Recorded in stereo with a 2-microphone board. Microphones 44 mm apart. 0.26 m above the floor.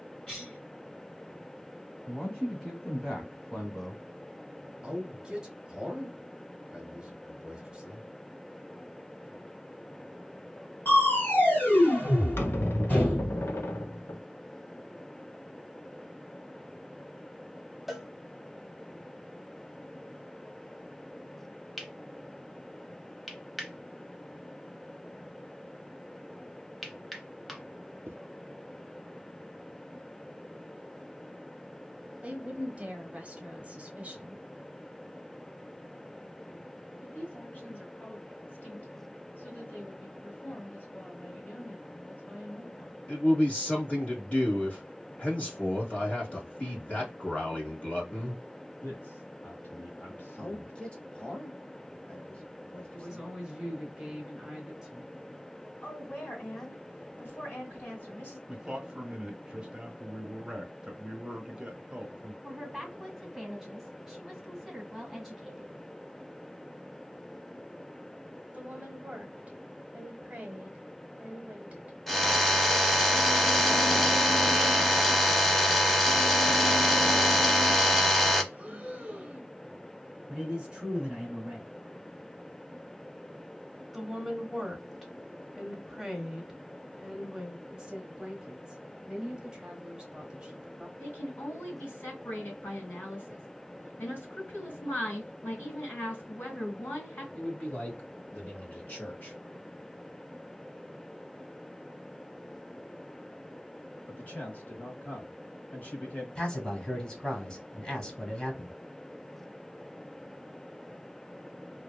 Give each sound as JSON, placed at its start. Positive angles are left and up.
{"t": 0.3, "sound": "a cough", "side_deg": 20, "distance_m": 1.8}
{"t": 2.1, "sound": "a man speaking", "side_deg": 10, "distance_m": 1.3}
{"t": 4.8, "sound": "a man speaking", "side_deg": -20, "distance_m": 1.3}
{"t": 10.8, "sound": "crushing", "side_deg": 45, "distance_m": 2.0}
{"t": 12.4, "sound": "a squeak", "side_deg": 60, "distance_m": 0.7}
{"t": 17.9, "sound": "a cowbell", "side_deg": -5, "distance_m": 0.5}
{"t": 21.8, "sound": "cutlery clinking", "side_deg": 0, "distance_m": 0.6}
{"t": 28.1, "sound": "a zipper", "side_deg": -70, "distance_m": 0.6}
{"t": 32.2, "sound": "a woman speaking", "side_deg": -30, "distance_m": 1.1}
{"t": 37.0, "sound": "a woman speaking", "side_deg": 40, "distance_m": 1.6}
{"t": 43.1, "sound": "a man speaking", "side_deg": 30, "distance_m": 1.5}
{"t": 48.8, "sound": "a man speaking", "side_deg": 45, "distance_m": 1.8}
{"t": 50.4, "sound": "a man speaking", "side_deg": 20, "distance_m": 1.0}
{"t": 52.9, "sound": "a woman speaking", "side_deg": -15, "distance_m": 1.6}
{"t": 55.8, "sound": "a woman speaking", "side_deg": 45, "distance_m": 1.9}
{"t": 58.5, "sound": "a man speaking", "side_deg": -20, "distance_m": 1.1}
{"t": 62.4, "sound": "a woman speaking", "side_deg": 0, "distance_m": 1.4}
{"t": 68.5, "sound": "a woman speaking", "side_deg": -35, "distance_m": 1.1}
{"t": 72.1, "sound": "a drill", "side_deg": 0, "distance_m": 0.5}
{"t": 78.5, "sound": "breathing", "side_deg": -25, "distance_m": 0.9}
{"t": 80.3, "sound": "a man speaking", "side_deg": -20, "distance_m": 1.7}
{"t": 83.9, "sound": "a woman speaking", "side_deg": 0, "distance_m": 0.9}
{"t": 87.7, "sound": "a woman speaking", "side_deg": -20, "distance_m": 1.2}
{"t": 91.0, "sound": "a woman speaking", "side_deg": 50, "distance_m": 2.0}
{"t": 97.3, "sound": "a man speaking", "side_deg": 35, "distance_m": 1.8}
{"t": 104.1, "sound": "a man speaking", "side_deg": 35, "distance_m": 1.1}
{"t": 106.3, "sound": "a man speaking", "side_deg": 20, "distance_m": 1.7}